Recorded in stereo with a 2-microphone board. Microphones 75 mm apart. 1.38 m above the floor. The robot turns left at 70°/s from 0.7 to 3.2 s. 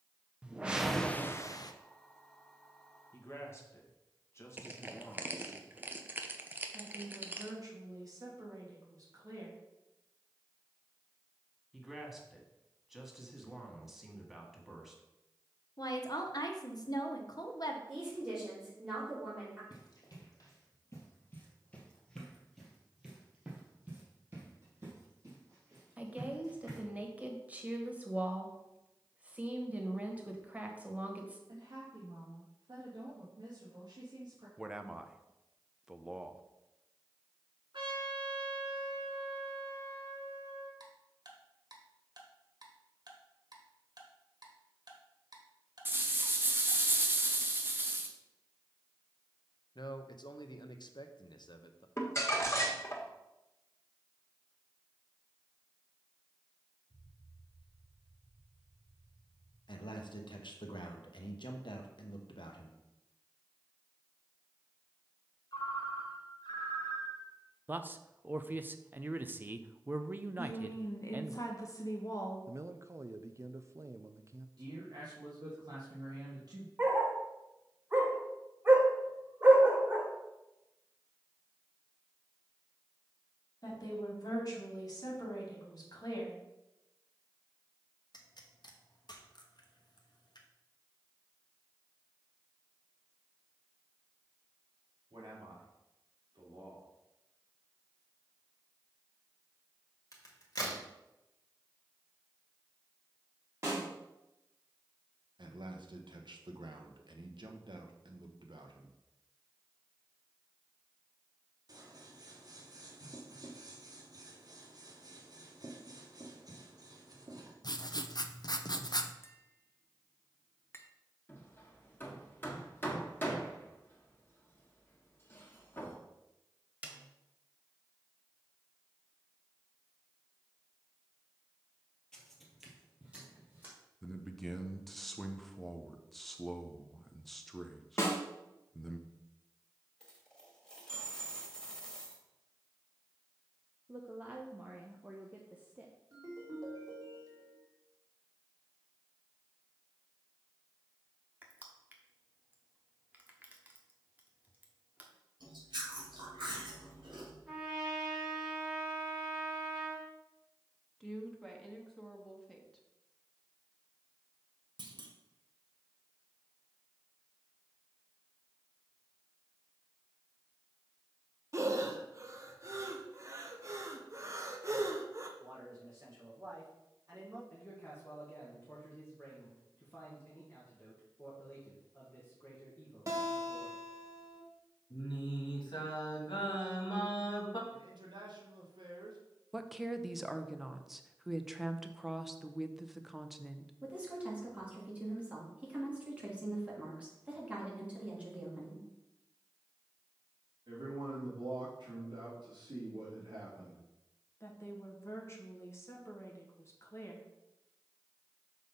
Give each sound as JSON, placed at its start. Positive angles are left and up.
{"t": 0.4, "sound": "a whoosh", "azimuth_deg": -170, "distance_m": 0.5}
{"t": 3.1, "sound": "a man speaking", "side_deg": 30, "distance_m": 1.6}
{"t": 4.6, "sound": "crushing", "side_deg": -25, "distance_m": 0.7}
{"t": 6.7, "sound": "a woman speaking", "side_deg": -45, "distance_m": 2.5}
{"t": 11.7, "sound": "a man speaking", "side_deg": 0, "distance_m": 1.6}
{"t": 15.8, "sound": "a woman speaking", "side_deg": 55, "distance_m": 1.0}
{"t": 17.9, "sound": "a woman speaking", "side_deg": -20, "distance_m": 3.0}
{"t": 19.7, "sound": "running footsteps", "side_deg": 55, "distance_m": 2.5}
{"t": 26.0, "sound": "a woman speaking", "side_deg": -20, "distance_m": 1.3}
{"t": 31.5, "sound": "a woman speaking", "side_deg": -65, "distance_m": 1.9}
{"t": 34.6, "sound": "a man speaking", "side_deg": -10, "distance_m": 0.6}
{"t": 37.7, "sound": "a trumpet", "side_deg": -80, "distance_m": 3.0}
{"t": 40.8, "sound": "ticking", "side_deg": -60, "distance_m": 1.4}
{"t": 45.9, "sound": "a rattle", "side_deg": -25, "distance_m": 0.9}
{"t": 49.8, "sound": "a man speaking", "side_deg": 65, "distance_m": 0.7}
{"t": 52.0, "sound": "crumpling", "side_deg": 35, "distance_m": 1.3}
{"t": 56.9, "sound": "an explosion", "side_deg": -50, "distance_m": 3.0}
{"t": 59.7, "sound": "a man speaking", "side_deg": 75, "distance_m": 1.0}
{"t": 65.5, "sound": "a ringtone", "side_deg": 65, "distance_m": 1.7}
{"t": 67.7, "sound": "a man speaking", "side_deg": -25, "distance_m": 0.5}
{"t": 70.4, "sound": "a woman speaking", "side_deg": 45, "distance_m": 0.9}
{"t": 72.5, "sound": "a man speaking", "side_deg": -40, "distance_m": 0.5}
{"t": 74.6, "sound": "a man speaking", "side_deg": -55, "distance_m": 1.4}
{"t": 76.8, "sound": "a dog barking", "side_deg": -25, "distance_m": 1.4}
{"t": 83.6, "sound": "a woman speaking", "side_deg": 50, "distance_m": 2.5}
{"t": 88.1, "sound": "a pop", "side_deg": 60, "distance_m": 1.0}
{"t": 95.1, "sound": "a man speaking", "side_deg": -70, "distance_m": 2.5}
{"t": 100.1, "sound": "a crack", "side_deg": 45, "distance_m": 1.8}
{"t": 103.6, "sound": "a snare drum", "side_deg": -35, "distance_m": 3.5}
{"t": 105.4, "sound": "a man speaking", "side_deg": -75, "distance_m": 1.1}
{"t": 111.7, "sound": "scissors", "side_deg": -50, "distance_m": 1.5}
{"t": 117.6, "sound": "writing", "side_deg": 60, "distance_m": 0.5}
{"t": 119.2, "sound": "tapping", "side_deg": 30, "distance_m": 0.7}
{"t": 121.3, "sound": "hammering", "side_deg": 25, "distance_m": 1.3}
{"t": 126.8, "sound": "a snare drum", "side_deg": -15, "distance_m": 1.3}
{"t": 132.1, "sound": "footsteps", "side_deg": 10, "distance_m": 1.6}
{"t": 134.0, "sound": "a man speaking", "side_deg": 0, "distance_m": 0.6}
{"t": 138.0, "sound": "a snare drum", "side_deg": 35, "distance_m": 1.7}
{"t": 140.0, "sound": "a dropped coin", "side_deg": 10, "distance_m": 1.4}
{"t": 143.9, "sound": "a woman speaking", "side_deg": -20, "distance_m": 0.7}
{"t": 146.1, "sound": "a ringtone", "side_deg": -45, "distance_m": 2.0}
{"t": 151.4, "sound": "crushing", "side_deg": -20, "distance_m": 1.1}
{"t": 155.4, "sound": "chewing", "side_deg": -65, "distance_m": 3.5}
{"t": 157.5, "sound": "a trumpet", "side_deg": -5, "distance_m": 2.5}
{"t": 161.0, "sound": "a woman speaking", "side_deg": 5, "distance_m": 1.1}
{"t": 164.8, "sound": "a clunk", "side_deg": -80, "distance_m": 1.0}
{"t": 171.5, "sound": "breathing", "side_deg": -40, "distance_m": 0.8}
{"t": 175.4, "sound": "a man speaking", "side_deg": -40, "distance_m": 3.5}
{"t": 177.5, "sound": "a man speaking", "side_deg": 25, "distance_m": 1.5}
{"t": 183.1, "sound": "a guitar", "side_deg": -40, "distance_m": 1.5}
{"t": 184.9, "sound": "singing", "side_deg": 75, "distance_m": 1.9}
{"t": 187.7, "sound": "a man speaking", "side_deg": -70, "distance_m": 1.7}
{"t": 189.5, "sound": "a woman speaking", "side_deg": -5, "distance_m": 0.6}
{"t": 193.8, "sound": "a woman speaking", "side_deg": -15, "distance_m": 2.5}
{"t": 200.7, "sound": "a man speaking", "side_deg": -60, "distance_m": 2.5}
{"t": 204.4, "sound": "a woman speaking", "side_deg": 35, "distance_m": 1.5}